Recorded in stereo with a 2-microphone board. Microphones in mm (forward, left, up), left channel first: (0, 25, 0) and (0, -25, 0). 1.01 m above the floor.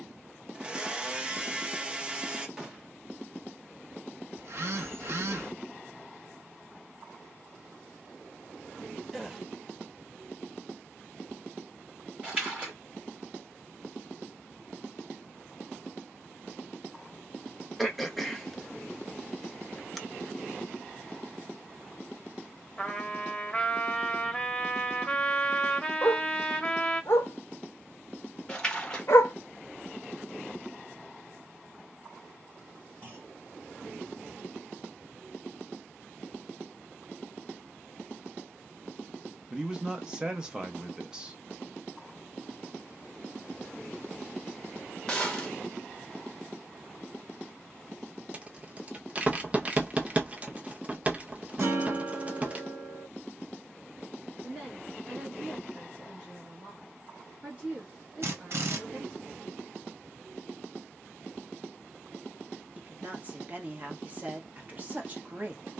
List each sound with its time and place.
0.5 s a blender: 20° right (ahead or behind), 0.7 m
2.6 s a gunshot: 10° right (ahead or behind), 0.9 m
4.4 s a phone buzzing: 55° right (ahead or behind), 0.6 m
9.1 s a gasp: centre (ahead or behind), 0.6 m
12.2 s a splash: 20° right (ahead or behind), 2.0 m
17.8 s throat clearing: centre (ahead or behind), 0.5 m
22.8 s a trumpet: 15° left (ahead or behind), 0.8 m
26.0 s a dog barking: 60° left (ahead or behind), 0.8 m
28.5 s a splash: 15° left (ahead or behind), 0.9 m
33.0 s a clunk: 45° right (ahead or behind), 2 m
39.5 s a man speaking: 15° right (ahead or behind), 0.7 m
45.1 s a gunshot: 10° left (ahead or behind), 1.1 m
48.3 s a rattle: 25° right (ahead or behind), 0.6 m
51.6 s a guitar: 60° right (ahead or behind), 1.5 m
54.4 s a woman speaking: 20° right (ahead or behind), 1.5 m
58.2 s a drill: 55° right (ahead or behind), 1.2 m
62.8 s a woman speaking: 30° right (ahead or behind), 1.1 m